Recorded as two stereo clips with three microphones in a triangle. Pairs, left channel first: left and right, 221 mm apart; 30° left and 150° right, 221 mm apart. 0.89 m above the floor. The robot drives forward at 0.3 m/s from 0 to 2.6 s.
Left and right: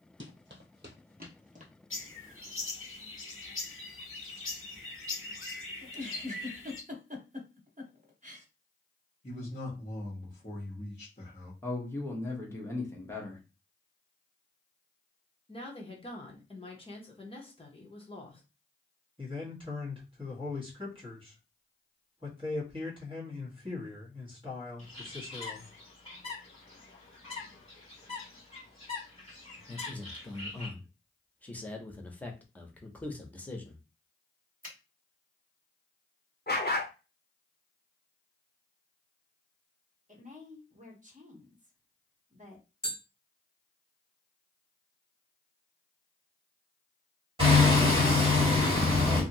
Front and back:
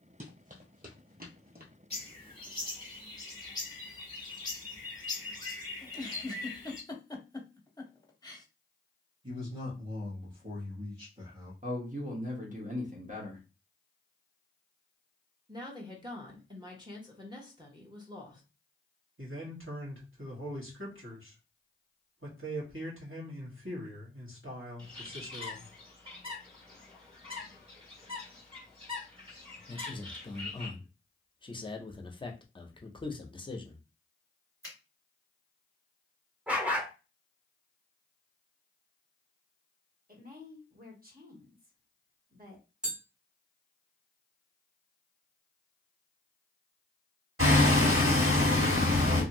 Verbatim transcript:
He was not long before he reached the house. Oh, you will never do anything better. Now they had gone, and my chance of a nest study was lost. He then turned to the Holy Scriptures, but they appeared to him inferior in style to Cicero. What is it going on? She said with an effect of conclusive decision. It may wear chains, but...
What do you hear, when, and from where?
0.2 s running footsteps: 100° right, 1.7 m; by 1.7 s 135° right, 1.2 m
1.9 s a bird: 90° left, 1.0 m; by 6.8 s 100° left, 1.0 m
5.8 s a giggle: 40° right, 0.7 m
9.2 s a man speaking: 150° left, 1.2 m
11.6 s a man speaking: 170° left, 1.0 m
15.5 s a woman speaking: 150° left, 1.0 m
19.2 s a man speaking: 155° right, 1.3 m
24.8 s a bird: 150° left, 1.6 m
29.7 s a man speaking: 20° left, 0.5 m
34.6 s a finger snap: 140° right, 1.7 m
36.5 s a dog barking: 130° left, 0.8 m
40.1 s a woman speaking: 130° right, 1.1 m
42.8 s tapping: 125° left, 1.4 m
47.4 s hammering: 155° right, 1.7 m